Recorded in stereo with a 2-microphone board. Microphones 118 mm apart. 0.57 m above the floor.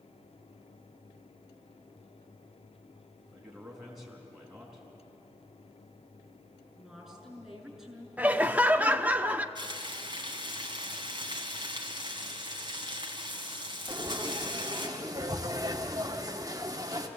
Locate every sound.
3.3 s a man speaking: 5° right (ahead or behind), 4.5 m
6.8 s a woman speaking: 5° right (ahead or behind), 7 m
8.2 s laughter: 15° right (ahead or behind), 0.9 m
9.6 s frying: 40° right (ahead or behind), 2.5 m
13.9 s frying: 30° right (ahead or behind), 1.5 m